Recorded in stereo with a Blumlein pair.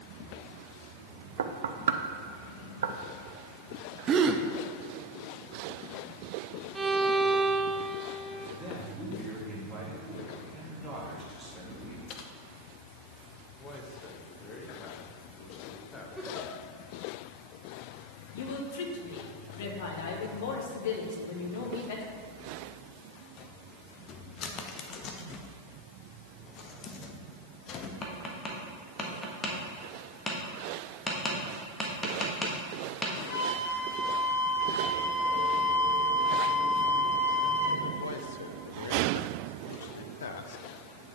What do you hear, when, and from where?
1.4 s knocking: 65° right, 0.5 m
4.1 s a gasp: 25° right, 0.6 m
6.8 s a violin: 15° right, 0.5 m
8.6 s a man speaking: 15° right, 3 m
12.1 s typing on a keyboard: 35° left, 0.8 m
13.6 s a man speaking: 20° left, 1.6 m
16.1 s a giggle: 5° right, 1.5 m
18.3 s a woman speaking: 55° left, 1.4 m
23.4 s a cupboard door: 30° left, 0.8 m
28.0 s tapping: 15° left, 1.4 m
33.3 s a flute: 65° left, 2.5 m
38.0 s a man speaking: 65° left, 0.6 m